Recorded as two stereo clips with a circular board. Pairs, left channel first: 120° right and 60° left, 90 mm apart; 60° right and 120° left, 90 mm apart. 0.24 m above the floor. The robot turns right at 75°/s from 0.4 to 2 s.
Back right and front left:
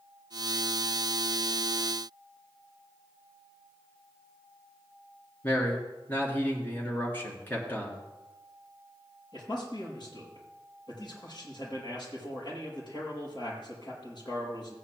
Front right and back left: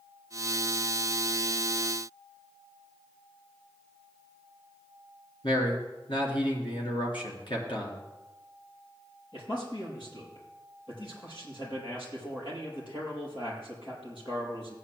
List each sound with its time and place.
5.4 s a man speaking: 55° right, 3.5 m
9.3 s a man speaking: 80° right, 6 m